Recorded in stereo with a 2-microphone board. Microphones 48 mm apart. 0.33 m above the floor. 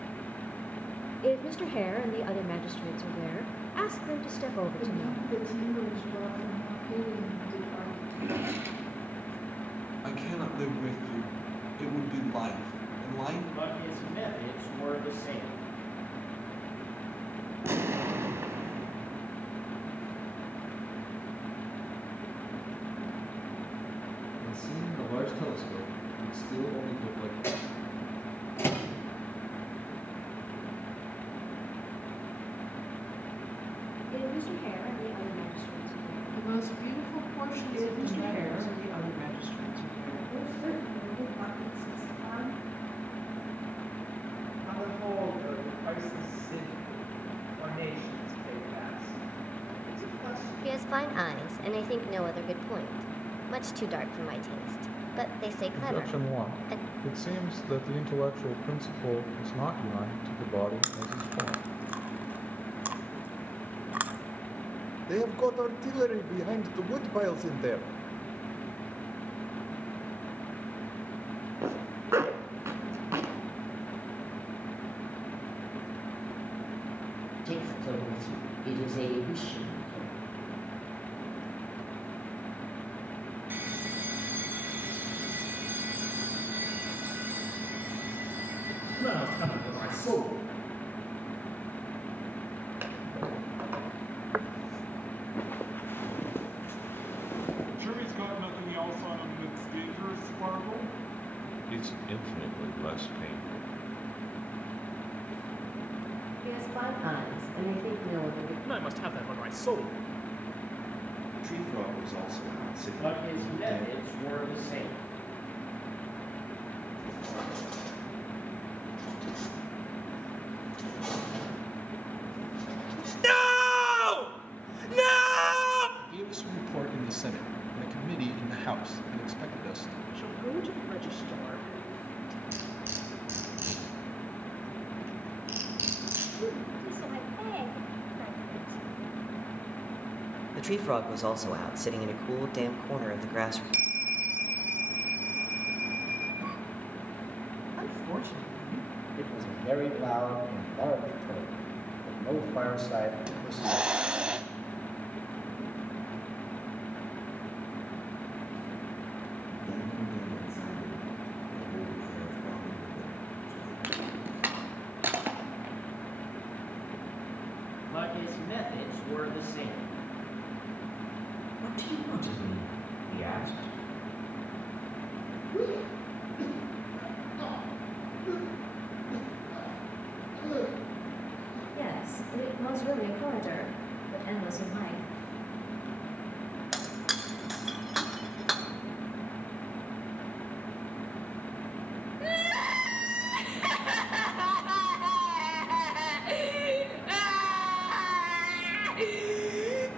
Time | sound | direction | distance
1.2 | a woman speaking | 25° left (ahead or behind) | 0.9 m
4.8 | a woman speaking | 25° left (ahead or behind) | 5.5 m
8.1 | a drawer | 60° right (ahead or behind) | 2.5 m
10.0 | a man speaking | 5° right (ahead or behind) | 2.5 m
13.5 | a man speaking | 50° left (ahead or behind) | 3 m
17.6 | an explosion | 65° right (ahead or behind) | 1.4 m
24.4 | a man speaking | 25° left (ahead or behind) | 2.5 m
27.4 | a microwave | 60° left (ahead or behind) | 5.5 m
34.1 | a woman speaking | 40° left (ahead or behind) | 4 m
36.4 | a woman speaking | 70° left (ahead or behind) | 3.5 m
37.7 | a woman speaking | 35° right (ahead or behind) | 3 m
40.3 | a woman speaking | 40° right (ahead or behind) | 9.5 m
44.6 | a woman speaking | 70° right (ahead or behind) | 7.5 m
50.6 | a woman speaking | 5° left (ahead or behind) | 1.0 m
55.8 | a man speaking | 15° left (ahead or behind) | 1.1 m
60.8 | chewing | 35° right (ahead or behind) | 0.5 m
65.1 | a man speaking | 15° right (ahead or behind) | 0.9 m
71.6 | a zipper | 80° right | 1.6 m
77.5 | a man speaking | 20° left (ahead or behind) | 6.5 m
83.5 | a bell | 50° right (ahead or behind) | 1.8 m
89.0 | a man speaking | 75° left (ahead or behind) | 5.5 m
92.8 | a toilet flushing | 50° right (ahead or behind) | 2 m
94.3 | footsteps | 45° right (ahead or behind) | 0.6 m
97.8 | a man speaking | 55° right (ahead or behind) | 3 m
101.7 | a man speaking | 30° left (ahead or behind) | 1.6 m
106.4 | a woman speaking | 65° right (ahead or behind) | 6.5 m
108.6 | a man speaking | centre (ahead or behind) | 1.0 m
111.3 | a man speaking | 20° right (ahead or behind) | 4.5 m
113.0 | a man speaking | 40° left (ahead or behind) | 6 m
117.0 | a squeak | 20° left (ahead or behind) | 5 m
123.2 | a scream | 5° right (ahead or behind) | 1.0 m
126.0 | a man speaking | 15° right (ahead or behind) | 1.7 m
130.1 | a woman speaking | 10° right (ahead or behind) | 5 m
132.5 | cutlery clinking | 60° right (ahead or behind) | 2.5 m
136.4 | a woman speaking | 40° right (ahead or behind) | 1.7 m
140.6 | a man speaking | 5° right (ahead or behind) | 1.3 m
143.7 | a bell | 35° right (ahead or behind) | 1.0 m
146.4 | a cough | 30° right (ahead or behind) | 1.6 m
147.8 | a woman speaking | 55° right (ahead or behind) | 2.5 m
149.2 | a man speaking | 10° left (ahead or behind) | 6 m
153.3 | a hiss | 25° right (ahead or behind) | 0.9 m
159.5 | a man speaking | 75° left (ahead or behind) | 7 m
163.8 | crushing | 45° right (ahead or behind) | 1.6 m
167.9 | a man speaking | 50° left (ahead or behind) | 3.5 m
171.6 | a man speaking | 80° left | 9 m
175.5 | a shout | 35° left (ahead or behind) | 3.5 m
181.8 | a woman speaking | 70° left (ahead or behind) | 5 m
186.7 | breaking glass | 5° right (ahead or behind) | 1.3 m
192.2 | crying | 20° right (ahead or behind) | 1.6 m